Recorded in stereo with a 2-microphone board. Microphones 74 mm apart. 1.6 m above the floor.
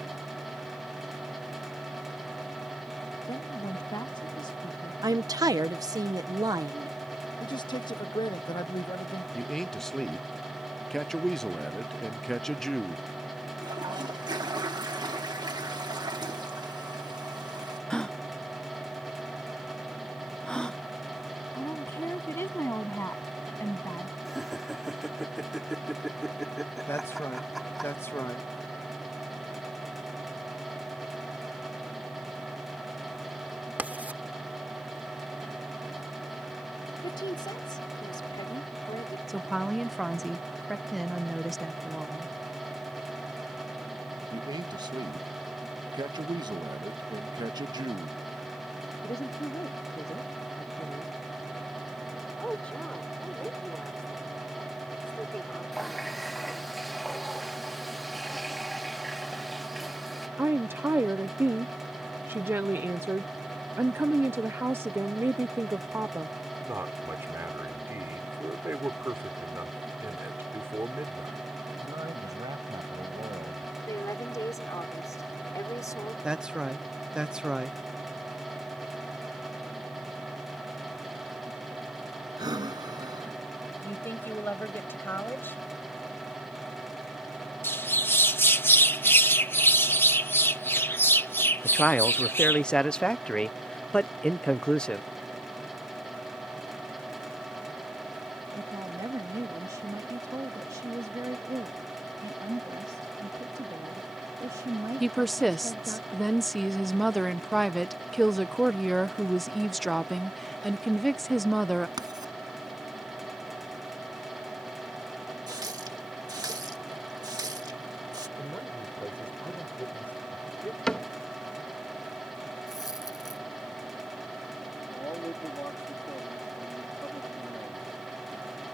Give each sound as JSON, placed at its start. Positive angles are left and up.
{"t": 3.3, "sound": "a woman speaking", "side_deg": 65}
{"t": 5.0, "sound": "a woman speaking", "side_deg": -55}
{"t": 7.4, "sound": "a man speaking", "side_deg": 80}
{"t": 9.3, "sound": "a man speaking", "side_deg": 5}
{"t": 13.6, "sound": "a toilet flushing", "side_deg": -70}
{"t": 17.9, "sound": "a gasp", "side_deg": 10}
{"t": 21.5, "sound": "a woman speaking", "side_deg": 30}
{"t": 24.2, "sound": "laughter", "side_deg": -5}
{"t": 26.9, "sound": "a man speaking", "side_deg": 35}
{"t": 33.8, "sound": "writing", "side_deg": -20}
{"t": 37.0, "sound": "a woman speaking", "side_deg": 75}
{"t": 39.3, "sound": "a woman speaking", "side_deg": 0}
{"t": 44.3, "sound": "a man speaking", "side_deg": -70}
{"t": 49.0, "sound": "a woman speaking", "side_deg": 50}
{"t": 52.4, "sound": "a woman speaking", "side_deg": 15}
{"t": 55.7, "sound": "a running tap", "side_deg": 0}
{"t": 60.4, "sound": "a woman speaking", "side_deg": -30}
{"t": 66.6, "sound": "a man speaking", "side_deg": -30}
{"t": 71.8, "sound": "a man speaking", "side_deg": -60}
{"t": 73.9, "sound": "a woman speaking", "side_deg": 50}
{"t": 76.2, "sound": "a man speaking", "side_deg": -10}
{"t": 82.4, "sound": "breathing", "side_deg": -70}
{"t": 83.8, "sound": "a woman speaking", "side_deg": 30}
{"t": 87.6, "sound": "a bird", "side_deg": 30}
{"t": 91.6, "sound": "a man speaking", "side_deg": 15}
{"t": 98.5, "sound": "a woman speaking", "side_deg": -55}
{"t": 105.0, "sound": "a woman speaking", "side_deg": 0}
{"t": 112.0, "sound": "writing", "side_deg": -65}
{"t": 115.5, "sound": "a running tap", "side_deg": -60}
{"t": 118.4, "sound": "a man speaking", "side_deg": 25}
{"t": 120.9, "sound": "a cupboard door", "side_deg": 10}
{"t": 122.7, "sound": "a dropped coin", "side_deg": 55}
{"t": 124.9, "sound": "a man speaking", "side_deg": 40}